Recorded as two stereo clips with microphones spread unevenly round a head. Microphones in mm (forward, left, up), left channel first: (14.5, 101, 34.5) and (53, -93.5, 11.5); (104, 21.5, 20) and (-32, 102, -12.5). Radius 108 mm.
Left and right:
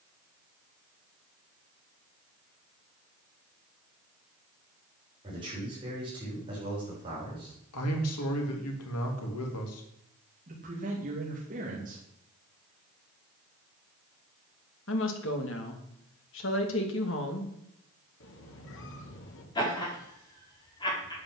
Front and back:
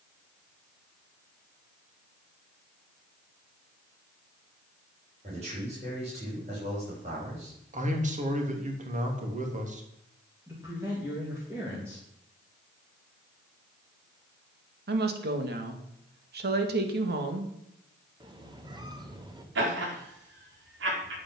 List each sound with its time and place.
5.2 s a man speaking: 150° right, 6.5 m
7.7 s a man speaking: 110° left, 3 m
10.5 s a man speaking: 130° right, 2.5 m
14.9 s a woman speaking: 135° left, 2.5 m
18.2 s a squeak: 85° left, 2.5 m
19.6 s laughter: 170° left, 4.5 m